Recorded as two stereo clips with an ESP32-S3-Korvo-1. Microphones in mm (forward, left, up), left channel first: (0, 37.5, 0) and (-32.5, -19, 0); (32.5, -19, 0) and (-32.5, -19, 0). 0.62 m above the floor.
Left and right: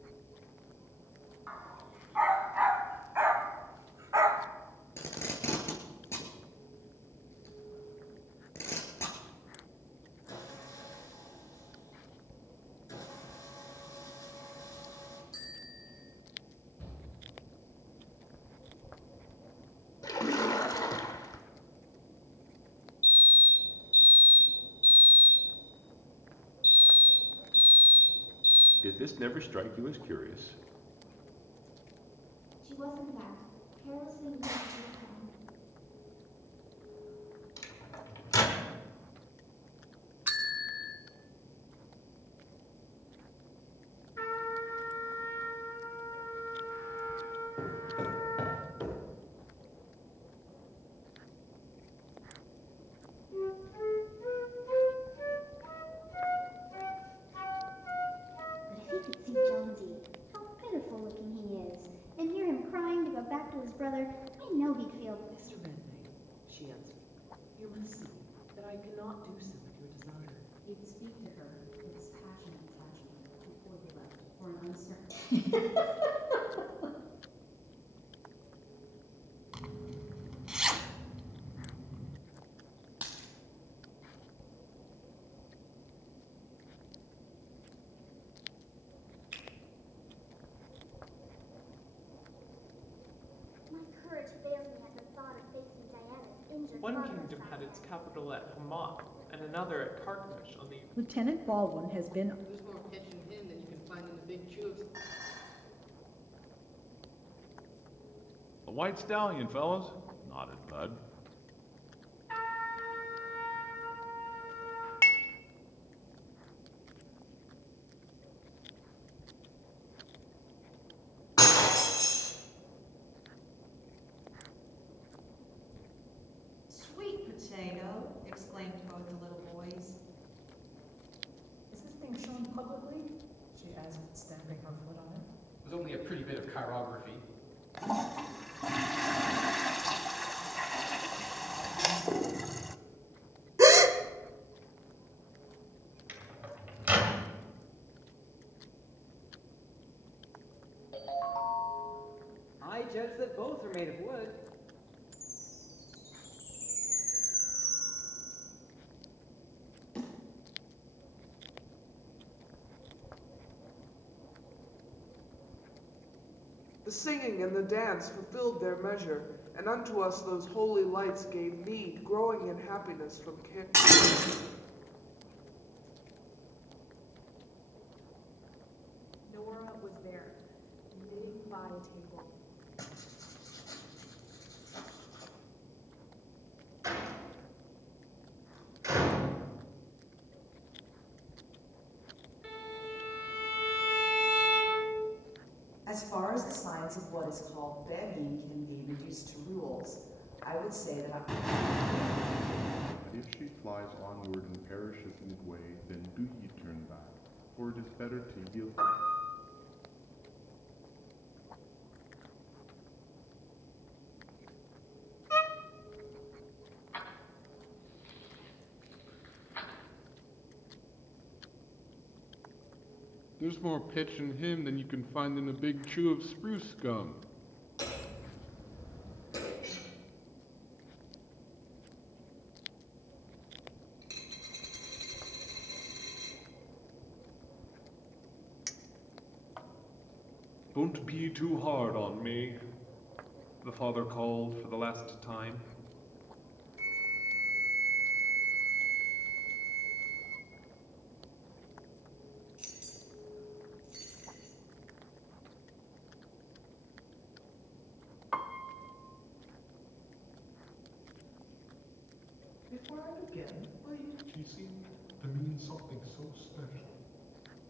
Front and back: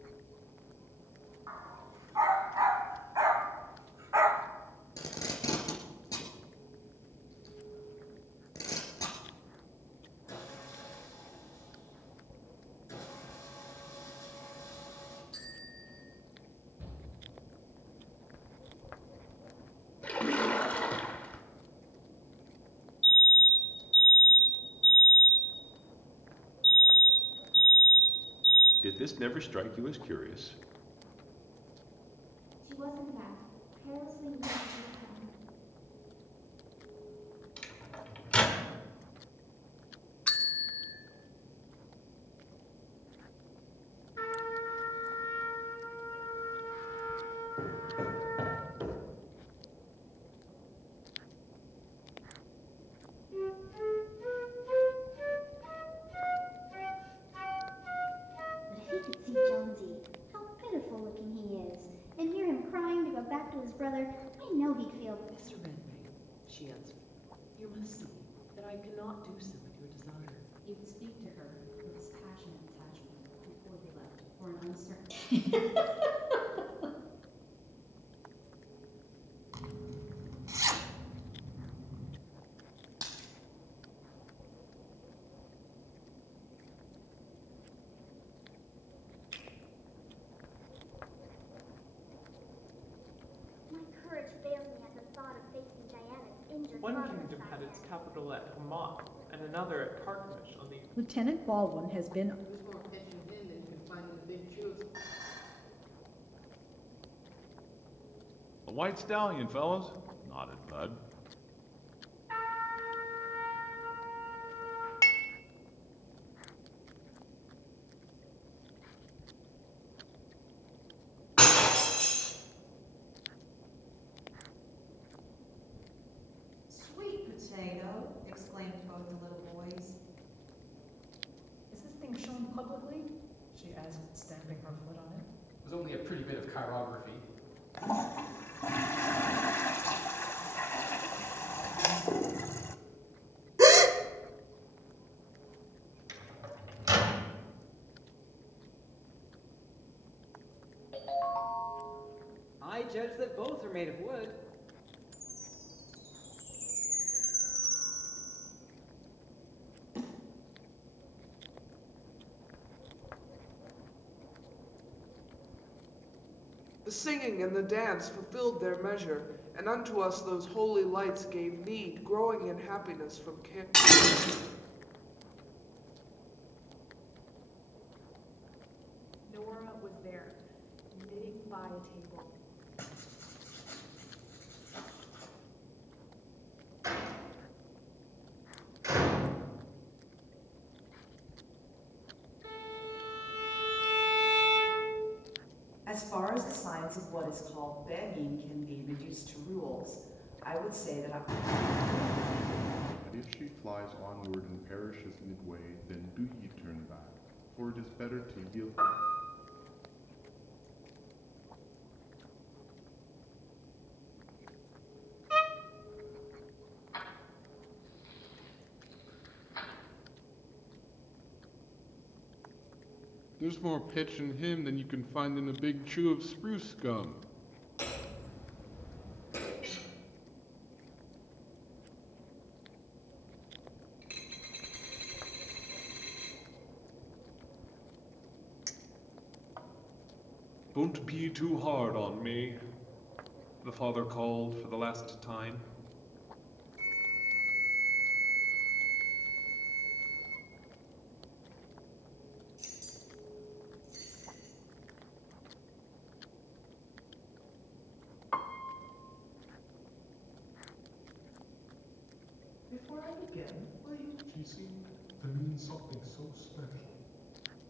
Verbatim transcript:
Did this never strike you as curious? She wasn't back. Carelessly left her home. See Jonesy, how pitiful looking he is, and hear him crying to go back to his brother, I know he'd feel... Mister Redway, she answered, you must see that I cannot do so at your desire. He would speak to her with his passionate attachment before they left for an uncertain... One kingdom had its capital at Hamath, and another at Carchemish on the... Lieutenant Baldwin has been... There's more pitch in him than you can find in the big chutes. A white stallion, fellas, nodded Bud. Potato, exclaimed both the little boys. Is this thing shown publicly? She asked, stamping her foot on it. It was only a pretty bit of chirography. I judge that both are made of wood. The singing and the dance fulfilled their measure, and unto us those holy lights gave need, growing in happiness from care. Nora was there, knitting by a table. As far as the science of what is called begging can be reduced to rules, I would say that I... But if she flies onward and perishes midway, then do ye turn back, for it is better to yield... There's more pitch in him than you can find in a big chew of spruce gum. Don't be too hard on me, the father called for the last time. Before I begin, will you... She seemed to mean something so special.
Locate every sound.
1.5 s a dog barking: 165° left, 2 m; by 4.5 s 135° right, 1.0 m
5.0 s tape being pulled: 15° left, 3 m
10.3 s sawing: 35° left, 4 m
15.3 s a bell: 80° left, 4.5 m
16.8 s a shout: 135° left, 8.5 m
20.0 s a splash: 65° left, 1.2 m
23.0 s a fire alarm: 85° left, 8.5 m
28.8 s a man speaking: 100° right, 1.1 m
32.6 s a woman speaking: 135° left, 8 m
34.4 s a gunshot: 155° right, 2.5 m
37.6 s a microwave: 70° left, 1.6 m
40.3 s a bell: 65° right, 0.8 m
44.2 s a trumpet: 20° left, 3 m
47.6 s footsteps: 140° left, 9 m; by 49.0 s 130° left, 8.5 m
53.3 s a flute: 90° left, 1.2 m
58.7 s a woman speaking: 150° right, 1.4 m
65.3 s a woman speaking: 70° right, 2 m
70.7 s a woman speaking: 100° left, 6.5 m
75.1 s a giggle: 85° left, 3 m
79.5 s a zipper: 160° left, 0.9 m
83.0 s a dropped coin: 175° left, 2.5 m
89.3 s a finger snap: straight behind, 2 m
93.7 s a woman speaking: 115° right, 1.8 m
96.8 s a woman speaking: 130° left, 1.4 m
101.0 s a woman speaking: 130° right, 0.8 m
102.5 s a man speaking: 25° right, 5.5 m
104.9 s dishes clattering: 160° right, 3.5 m
108.7 s a man speaking: 45° left, 0.6 m
112.3 s a trumpet: 125° left, 3 m
115.0 s dishes clattering: 15° left, 0.7 m
121.4 s breaking glass: 75° left, 2.5 m
126.7 s a woman speaking: 160° left, 4 m
131.7 s a woman speaking: 105° right, 3 m
135.6 s a man speaking: 5° right, 3.5 m
137.8 s a toilet flushing: 30° right, 0.6 m
143.6 s a gasp: 155° right, 0.7 m
146.1 s a microwave: straight behind, 2.5 m
150.9 s a ringtone: 60° left, 3.5 m
152.6 s a man speaking: 95° left, 1.1 m
155.1 s a chime: 15° left, 5.5 m
159.9 s a snare drum: 135° left, 7.5 m
166.9 s a woman speaking: 90° left, 1.3 m
173.7 s breaking glass: 75° right, 2.5 m
179.2 s a woman speaking: 60° left, 1.8 m
182.8 s writing: 50° left, 2 m
186.8 s a door slam: 155° right, 5 m
192.4 s a violin: 165° left, 4.5 m
195.9 s a woman speaking: 65° left, 5.5 m
201.3 s an explosion: 25° right, 2.5 m
203.0 s a man speaking: 75° left, 1.1 m
208.8 s a piano: 50° left, 8 m
215.3 s a violin: 105° left, 0.9 m
216.9 s keys jangling: 5° left, 3.5 m
223.4 s a man speaking: 60° left, 0.6 m
227.8 s hammering: 45° left, 7 m
229.6 s a guitar: 80° left, 5 m
234.0 s a dropped coin: 120° right, 2.5 m
238.7 s a clink: 150° left, 0.7 m
240.8 s a man speaking: 80° left, 1.0 m
246.8 s a flute: 150° right, 0.9 m
252.6 s keys jangling: 165° left, 4 m
258.3 s a piano: 50° right, 0.8 m
262.7 s a woman speaking: 25° left, 5.5 m
264.3 s a man speaking: 5° right, 4.5 m